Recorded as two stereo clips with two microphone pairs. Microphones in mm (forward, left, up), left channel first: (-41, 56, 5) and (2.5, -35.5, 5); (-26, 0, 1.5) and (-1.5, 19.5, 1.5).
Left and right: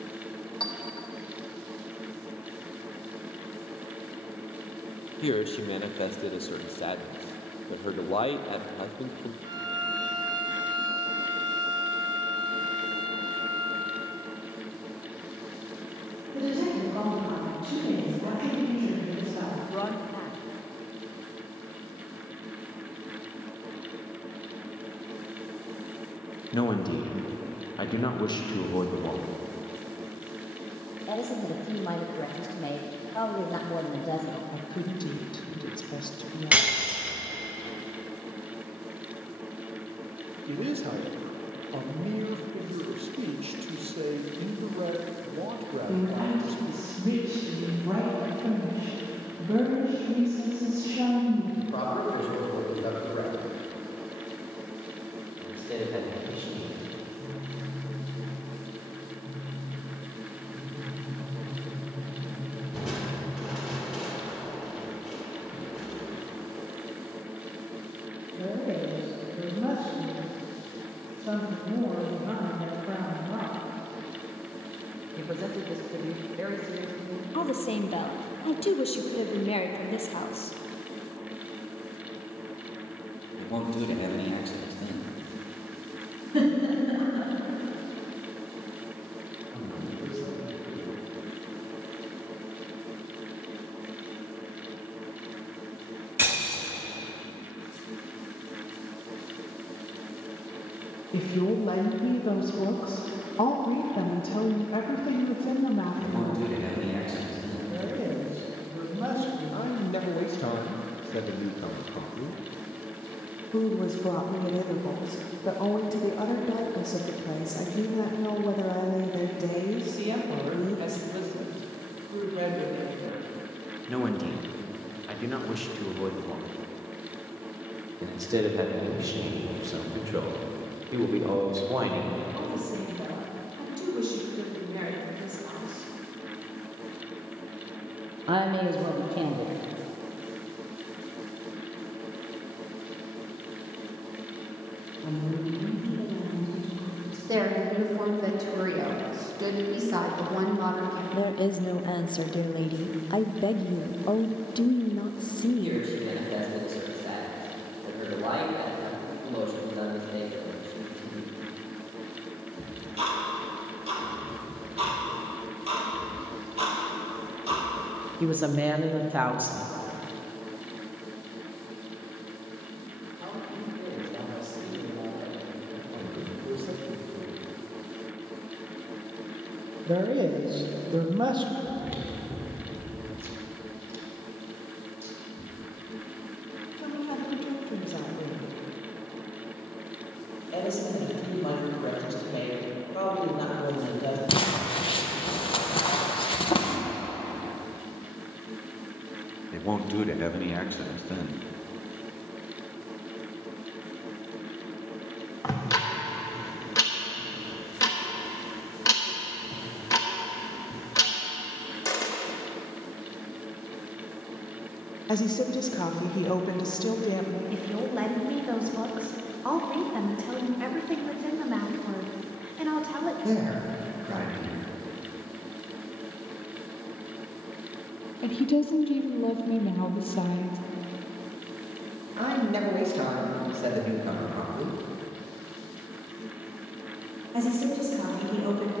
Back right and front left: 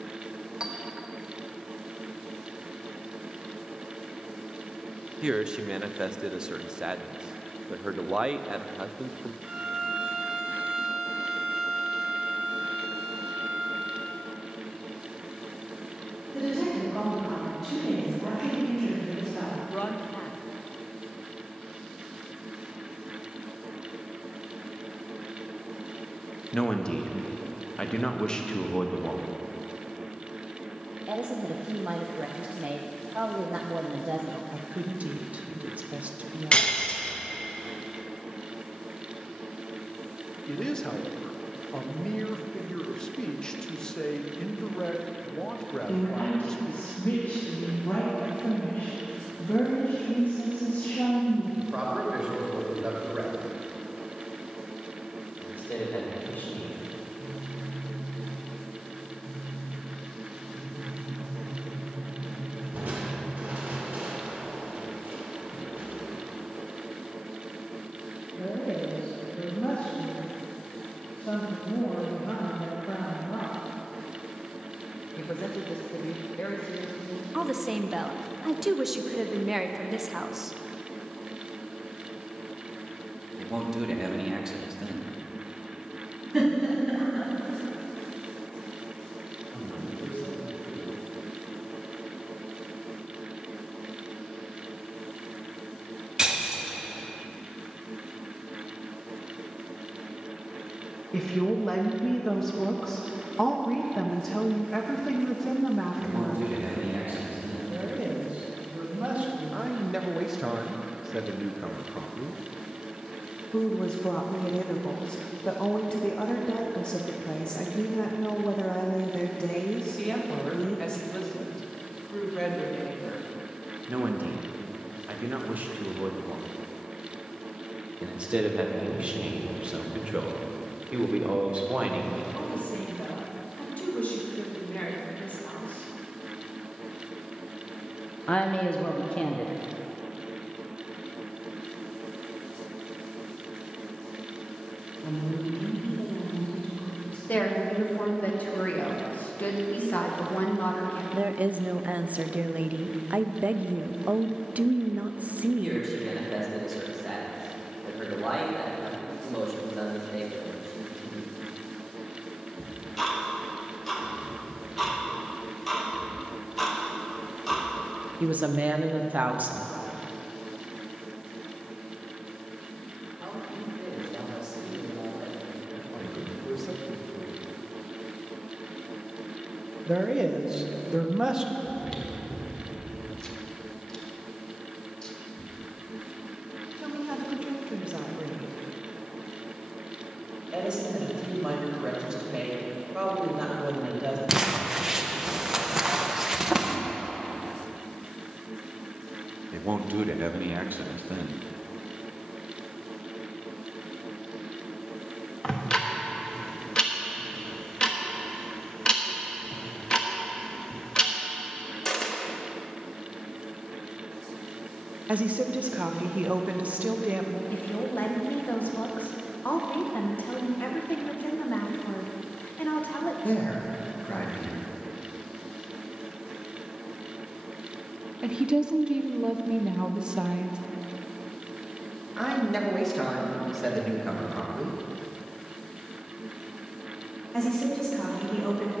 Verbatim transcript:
Here she manifested a certain sadness, but her delight at her husband's com- The detective called upon her two days after the injury to his wife. Broadcast. No, indeed. I do not wish to avoid the woman. Edison had a few minor corrections to make, probably not more than a dozen. I couldn't do it. It's best to be honest. It is, however, a mere figure of speech to say indirect want gratification. Your artist is richly and brightly furnished. Burnished recesses shiny. Proper officials will look up the record. Instead of that machine. There is, there must be, something more behind that frowning rock. He presented this tribute very seriously. All the same, Belle, I do wish you could have been married from this house. It won't do to have any accidents then. If you'll lend me those books, I'll read them and tell you everything that's in them after. It won't do to have any accidents then. There is. There must be. I never waste time, said the newcomer promptly. Food was brought me at intervals, but owing to the utter darkness of the place, I do not know whether I lay there days. The Emperor, as he listened, grew red with anger. No, indeed. I do not wish to avoid the woman. Instead of having any shame or self-control, he will be always whining. All the same, Bella, I do wish you could have been married from this house. I may as well be candid. And when we came here, I wanted to close. There in the uniformed Venturio stood beside the one modern camera. There is no answer, dear lady. I beg you. Oh, do not see. Here she manifested a certain sadness, but her delight at her husband's promotion was unmistakable. She continued. He was a man in a thousand. How few things thou hast seen in thy life. I'm going to accept this proof. There is, there must be. Tell me how the projections operated. Edison had a few minor corrections to make, probably not more than a dozen. It won't do to have any accidents then. As he sipped his coffee, he opened a still damp. If you'll lend me those books, I'll read them and tell you everything that's in them afterward. And I'll tell it. There, cried Peter. And he does indeed love me now, besides. I never waste time, said the newcomer promptly. As he sipped his coffee, he opened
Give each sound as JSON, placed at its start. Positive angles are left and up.
{"t": 0.6, "sound": "a clink", "azimuth_deg": 105, "distance_m": 1.1}
{"t": 5.2, "sound": "a man speaking", "azimuth_deg": 105, "distance_m": 0.5}
{"t": 9.4, "sound": "a violin", "azimuth_deg": -20, "distance_m": 1.0}
{"t": 16.3, "sound": "a woman speaking", "azimuth_deg": -60, "distance_m": 3.0}
{"t": 19.7, "sound": "a woman speaking", "azimuth_deg": 180, "distance_m": 0.9}
{"t": 26.5, "sound": "a man speaking", "azimuth_deg": 160, "distance_m": 0.9}
{"t": 31.1, "sound": "a woman speaking", "azimuth_deg": 70, "distance_m": 0.7}
{"t": 34.5, "sound": "a woman speaking", "azimuth_deg": 75, "distance_m": 0.9}
{"t": 36.5, "sound": "breaking glass", "azimuth_deg": -135, "distance_m": 0.8}
{"t": 40.5, "sound": "a man speaking", "azimuth_deg": -75, "distance_m": 0.8}
{"t": 45.9, "sound": "a woman speaking", "azimuth_deg": -120, "distance_m": 2.0}
{"t": 51.6, "sound": "a man speaking", "azimuth_deg": 95, "distance_m": 2.0}
{"t": 55.4, "sound": "a man speaking", "azimuth_deg": -140, "distance_m": 2.5}
{"t": 57.0, "sound": "a phone buzzing", "azimuth_deg": -130, "distance_m": 1.9}
{"t": 62.7, "sound": "crushing", "azimuth_deg": 20, "distance_m": 2.5}
{"t": 68.4, "sound": "a man speaking", "azimuth_deg": -135, "distance_m": 1.7}
{"t": 75.2, "sound": "a man speaking", "azimuth_deg": -135, "distance_m": 0.9}
{"t": 77.3, "sound": "a woman speaking", "azimuth_deg": 120, "distance_m": 0.8}
{"t": 83.4, "sound": "a man speaking", "azimuth_deg": 110, "distance_m": 1.3}
{"t": 86.3, "sound": "a giggle", "azimuth_deg": -40, "distance_m": 4.5}
{"t": 89.5, "sound": "a man speaking", "azimuth_deg": -115, "distance_m": 4.5}
{"t": 96.2, "sound": "breaking glass", "azimuth_deg": -10, "distance_m": 1.1}
{"t": 101.1, "sound": "a woman speaking", "azimuth_deg": 140, "distance_m": 0.9}
{"t": 106.0, "sound": "a man speaking", "azimuth_deg": 35, "distance_m": 1.7}
{"t": 107.7, "sound": "a man speaking", "azimuth_deg": 0, "distance_m": 1.8}
{"t": 109.5, "sound": "a man speaking", "azimuth_deg": 115, "distance_m": 0.6}
{"t": 113.5, "sound": "a woman speaking", "azimuth_deg": 170, "distance_m": 0.8}
{"t": 120.0, "sound": "a woman speaking", "azimuth_deg": -60, "distance_m": 1.8}
{"t": 123.9, "sound": "a man speaking", "azimuth_deg": 25, "distance_m": 1.1}
{"t": 128.0, "sound": "a man speaking", "azimuth_deg": -10, "distance_m": 1.4}
{"t": 132.3, "sound": "a woman speaking", "azimuth_deg": -105, "distance_m": 2.5}
{"t": 138.3, "sound": "a woman speaking", "azimuth_deg": -95, "distance_m": 0.7}
{"t": 145.0, "sound": "a woman speaking", "azimuth_deg": -170, "distance_m": 1.5}
{"t": 147.3, "sound": "a woman speaking", "azimuth_deg": -115, "distance_m": 1.5}
{"t": 151.1, "sound": "a woman speaking", "azimuth_deg": 80, "distance_m": 0.5}
{"t": 155.6, "sound": "a man speaking", "azimuth_deg": -45, "distance_m": 2.5}
{"t": 162.6, "sound": "ticking", "azimuth_deg": -55, "distance_m": 2.0}
{"t": 168.2, "sound": "a woman speaking", "azimuth_deg": 10, "distance_m": 0.8}
{"t": 173.2, "sound": "a man speaking", "azimuth_deg": -25, "distance_m": 3.0}
{"t": 175.9, "sound": "a man speaking", "azimuth_deg": -45, "distance_m": 1.3}
{"t": 179.9, "sound": "a man speaking", "azimuth_deg": -25, "distance_m": 1.0}
{"t": 181.7, "sound": "chewing", "azimuth_deg": -105, "distance_m": 1.2}
{"t": 186.8, "sound": "a woman speaking", "azimuth_deg": 90, "distance_m": 1.5}
{"t": 190.5, "sound": "a woman speaking", "azimuth_deg": 95, "distance_m": 2.0}
{"t": 194.3, "sound": "crumpling", "azimuth_deg": 115, "distance_m": 0.9}
{"t": 199.5, "sound": "a man speaking", "azimuth_deg": 45, "distance_m": 0.7}
{"t": 205.4, "sound": "ticking", "azimuth_deg": 165, "distance_m": 1.2}
{"t": 211.8, "sound": "a dropped coin", "azimuth_deg": 160, "distance_m": 1.4}
{"t": 215.1, "sound": "a woman speaking", "azimuth_deg": 75, "distance_m": 0.9}
{"t": 217.5, "sound": "a woman speaking", "azimuth_deg": -140, "distance_m": 1.2}
{"t": 223.2, "sound": "a man speaking", "azimuth_deg": -120, "distance_m": 2.0}
{"t": 228.2, "sound": "a woman speaking", "azimuth_deg": 100, "distance_m": 0.7}
{"t": 232.2, "sound": "a man speaking", "azimuth_deg": -55, "distance_m": 1.9}
{"t": 237.3, "sound": "a woman speaking", "azimuth_deg": -65, "distance_m": 2.5}